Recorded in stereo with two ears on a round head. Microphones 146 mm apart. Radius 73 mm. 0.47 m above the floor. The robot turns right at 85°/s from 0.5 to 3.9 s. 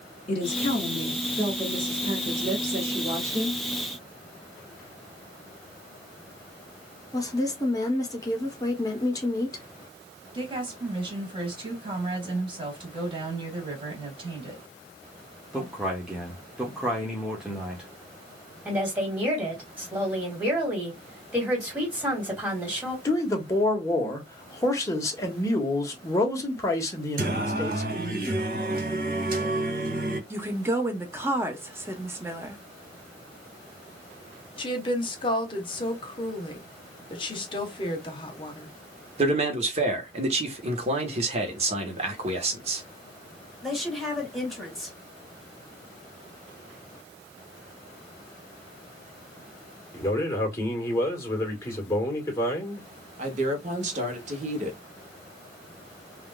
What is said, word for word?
It is calumny, fell from Missus Packard's lips as she watched him. Was this the man Mister Gilverthwaite meant me to meet? Dick asked permission for his two comrades and himself to go down near the river and obtained it. Don't cry again. Don't cry any more tonight. And as they neared it, slowly and wearily, they heard sweet songs upon the shore. During the Boer War, horses and mules rose in price in the United States. You can go in the cars, said Miss Miller. She had been scalded so cruelly, but she still feared the hot water. Their demand was fair, and the chief inclined his head in sign of acquiescence. They should have an entrance. You noted how keen he was with every piece of bone he could find? I thereupon started to heed it.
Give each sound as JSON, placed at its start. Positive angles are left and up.
{"t": 0.3, "sound": "a woman speaking", "azimuth_deg": 95, "distance_m": 1.6}
{"t": 7.1, "sound": "a woman speaking", "side_deg": 20, "distance_m": 1.1}
{"t": 10.3, "sound": "a woman speaking", "side_deg": -35, "distance_m": 1.6}
{"t": 15.5, "sound": "a man speaking", "side_deg": -5, "distance_m": 0.8}
{"t": 18.6, "sound": "a woman speaking", "side_deg": -10, "distance_m": 2.0}
{"t": 23.1, "sound": "a man speaking", "side_deg": 20, "distance_m": 1.2}
{"t": 27.2, "sound": "singing", "side_deg": -65, "distance_m": 1.9}
{"t": 30.3, "sound": "a woman speaking", "side_deg": -15, "distance_m": 1.0}
{"t": 34.6, "sound": "a woman speaking", "side_deg": 30, "distance_m": 1.0}
{"t": 39.2, "sound": "a man speaking", "side_deg": -40, "distance_m": 1.2}
{"t": 43.6, "sound": "a woman speaking", "side_deg": 0, "distance_m": 1.9}
{"t": 49.9, "sound": "a man speaking", "side_deg": 15, "distance_m": 1.8}
{"t": 53.2, "sound": "a woman speaking", "side_deg": -45, "distance_m": 1.3}